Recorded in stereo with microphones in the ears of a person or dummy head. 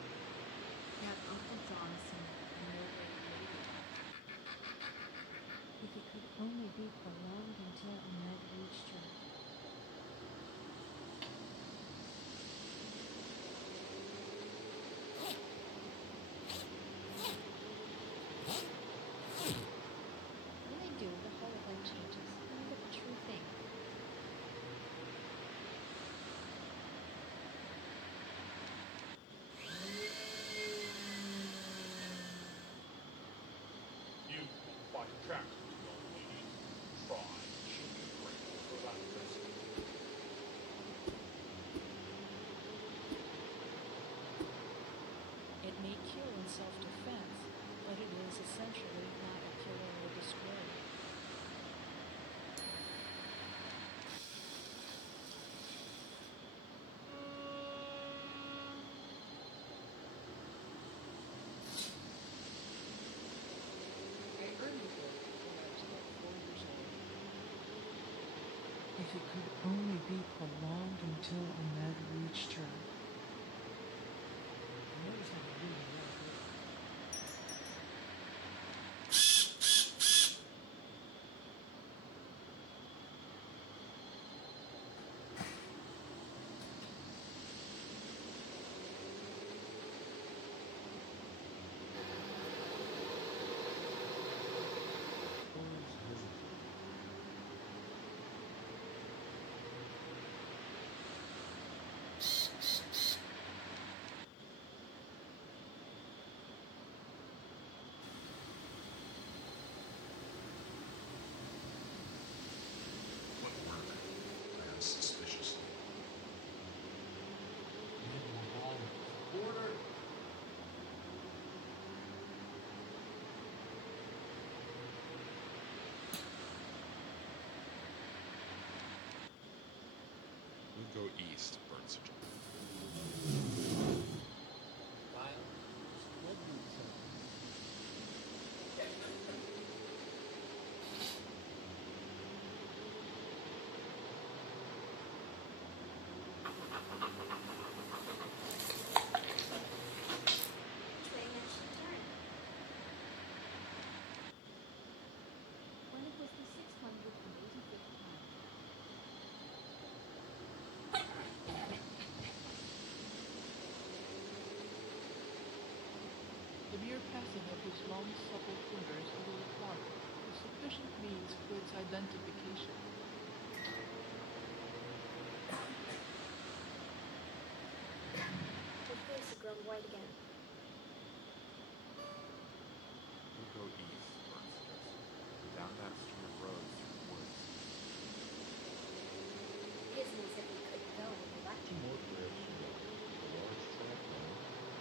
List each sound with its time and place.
1.0 s a woman speaking: 60° left (ahead or behind), 1.4 m; by 3.8 s 40° left (ahead or behind), 3.5 m
3.9 s laughter: 35° left (ahead or behind), 3.5 m
5.8 s a woman speaking: 45° left (ahead or behind), 0.6 m
11.2 s tapping: 5° right (ahead or behind), 5 m
15.2 s a zipper: 35° left (ahead or behind), 0.6 m
20.7 s a woman speaking: 35° right (ahead or behind), 0.6 m
29.5 s a blender: centre (ahead or behind), 1.9 m
34.3 s a man speaking: 5° right (ahead or behind), 5.5 m
39.8 s a whoosh: 70° right (ahead or behind), 1.9 m
45.6 s a woman speaking: 45° right (ahead or behind), 0.9 m
52.6 s a chime: 75° right (ahead or behind), 1.1 m
54.1 s a splash: 70° right (ahead or behind), 4.5 m
57.1 s a violin: 15° right (ahead or behind), 1.2 m
61.6 s tearing paper: 25° left (ahead or behind), 6 m
64.4 s a woman speaking: 45° right (ahead or behind), 3.5 m
69.0 s a woman speaking: 5° left (ahead or behind), 1.1 m
74.9 s a man speaking: 55° left (ahead or behind), 1.0 m
77.1 s a doorbell: 55° left (ahead or behind), 5.5 m
79.1 s a drill: 75° right (ahead or behind), 2.5 m
85.0 s a cupboard door: 60° left (ahead or behind), 0.8 m
91.9 s boiling: 20° right (ahead or behind), 4 m
95.5 s a man speaking: 60° left (ahead or behind), 1.1 m
102.2 s a drill: 20° right (ahead or behind), 1.2 m
108.0 s a hiss: 75° left (ahead or behind), 3 m
113.4 s a man speaking: 75° left (ahead or behind), 3.5 m
118.0 s a man speaking: 35° left (ahead or behind), 3.5 m
126.1 s a clunk: centre (ahead or behind), 0.7 m
130.8 s a man speaking: 50° right (ahead or behind), 0.7 m
132.2 s tape being pulled: 55° right (ahead or behind), 2.5 m
134.9 s a man speaking: 45° right (ahead or behind), 5 m
136.2 s a man speaking: 75° right (ahead or behind), 0.7 m
138.8 s a giggle: 50° left (ahead or behind), 7 m
140.8 s tearing paper: 25° right (ahead or behind), 2 m
146.4 s breathing: 15° right (ahead or behind), 1.6 m
150.9 s a woman speaking: 55° left (ahead or behind), 6 m
155.9 s a woman speaking: 80° right, 1.2 m
160.9 s a dog barking: 25° right (ahead or behind), 1.3 m
166.7 s a woman speaking: 5° right (ahead or behind), 0.7 m
173.5 s a microwave: 15° right (ahead or behind), 5 m
175.5 s a cough: 20° left (ahead or behind), 6 m
178.9 s a woman speaking: 10° right (ahead or behind), 5 m
182.0 s a guitar: 35° right (ahead or behind), 4 m
183.3 s a man speaking: 10° left (ahead or behind), 1.2 m
189.9 s a woman speaking: 10° right (ahead or behind), 4 m
191.7 s a man speaking: 45° right (ahead or behind), 1.0 m